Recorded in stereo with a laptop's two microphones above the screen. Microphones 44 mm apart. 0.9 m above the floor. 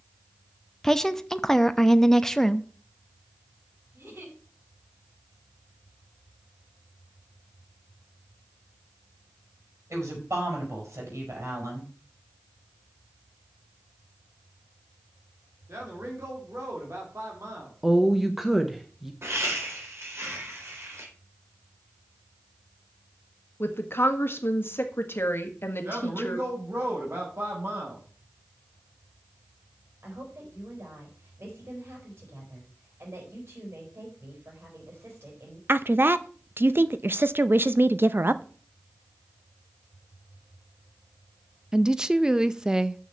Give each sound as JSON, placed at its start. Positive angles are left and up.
{"t": 0.8, "sound": "a woman speaking", "side_deg": 10, "distance_m": 0.8}
{"t": 3.9, "sound": "a giggle", "side_deg": -60, "distance_m": 4.5}
{"t": 9.9, "sound": "a woman speaking", "side_deg": -80, "distance_m": 5.5}
{"t": 15.7, "sound": "a man speaking", "side_deg": -65, "distance_m": 2.5}
{"t": 17.8, "sound": "a woman speaking", "side_deg": -5, "distance_m": 0.7}
{"t": 19.2, "sound": "laughter", "side_deg": -65, "distance_m": 4.0}
{"t": 23.6, "sound": "a woman speaking", "side_deg": 55, "distance_m": 1.5}
{"t": 25.8, "sound": "a man speaking", "side_deg": -65, "distance_m": 4.0}
{"t": 30.0, "sound": "a woman speaking", "side_deg": -65, "distance_m": 5.0}
{"t": 35.7, "sound": "a woman speaking", "side_deg": -50, "distance_m": 0.5}
{"t": 41.7, "sound": "a woman speaking", "side_deg": -15, "distance_m": 0.7}